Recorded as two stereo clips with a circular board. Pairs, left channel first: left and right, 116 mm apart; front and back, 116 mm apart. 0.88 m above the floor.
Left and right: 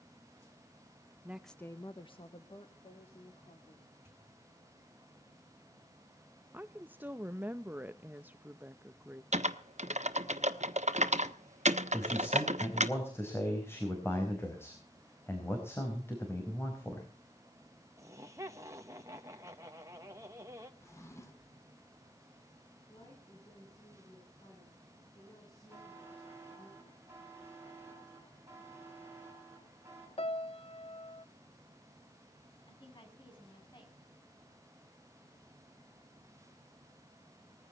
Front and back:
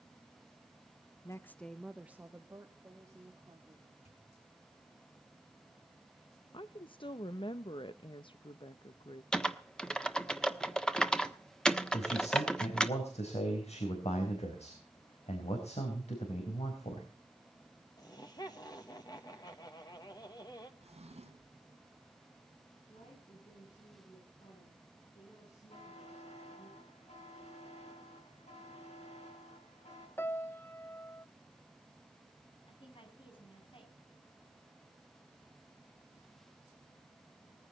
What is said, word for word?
Next day, Mother saw the burnt clothes in the cupboard. "I can still remember it," answered Rebecca gratefully. And she sent at once to say she would buy the dress. And what sum did the maiden want for it?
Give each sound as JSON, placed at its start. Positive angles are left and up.
{"t": 1.2, "sound": "a woman speaking", "azimuth_deg": -30, "distance_m": 0.8}
{"t": 4.0, "sound": "a pop", "azimuth_deg": -20, "distance_m": 8.0}
{"t": 6.5, "sound": "a woman speaking", "azimuth_deg": -20, "distance_m": 0.6}
{"t": 9.3, "sound": "typing on a keyboard", "azimuth_deg": -85, "distance_m": 1.2}
{"t": 11.9, "sound": "a man speaking", "azimuth_deg": 20, "distance_m": 4.0}
{"t": 18.0, "sound": "laughter", "azimuth_deg": -40, "distance_m": 1.2}
{"t": 20.8, "sound": "a drawer", "azimuth_deg": 160, "distance_m": 3.0}
{"t": 22.9, "sound": "a woman speaking", "azimuth_deg": 35, "distance_m": 9.0}
{"t": 25.7, "sound": "a buzzer", "azimuth_deg": -20, "distance_m": 8.0}
{"t": 30.2, "sound": "a piano", "azimuth_deg": 70, "distance_m": 0.5}
{"t": 32.7, "sound": "a woman speaking", "azimuth_deg": 40, "distance_m": 6.5}